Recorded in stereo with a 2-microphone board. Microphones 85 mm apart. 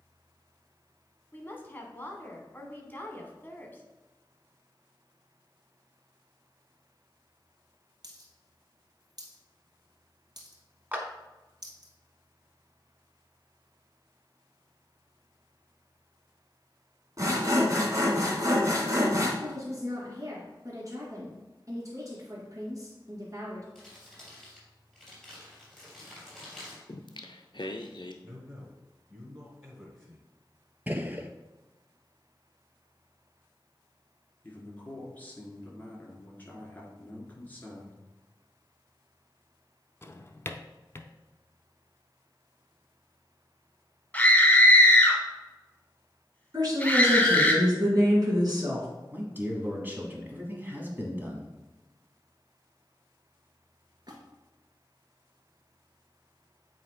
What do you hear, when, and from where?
1.3 s a woman speaking: 25° left (ahead or behind), 1.1 m
8.0 s a dropped coin: 55° right (ahead or behind), 1.4 m
10.9 s a clap: 20° right (ahead or behind), 1.1 m
17.2 s sawing: 40° right (ahead or behind), 1.3 m
19.4 s a woman speaking: 40° right (ahead or behind), 2.0 m
23.8 s crumpling: 10° left (ahead or behind), 3 m
26.9 s singing: 70° left (ahead or behind), 0.7 m
28.2 s a man speaking: 25° right (ahead or behind), 1.5 m
30.9 s a gunshot: 20° right (ahead or behind), 0.6 m
34.4 s a man speaking: 20° left (ahead or behind), 2.0 m
40.0 s a drawer: 30° left (ahead or behind), 0.5 m
44.1 s a scream: 20° left (ahead or behind), 1.2 m
46.5 s a woman speaking: 45° right (ahead or behind), 2 m
49.1 s a man speaking: 25° right (ahead or behind), 1.3 m
54.1 s a splash: 55° right (ahead or behind), 1.3 m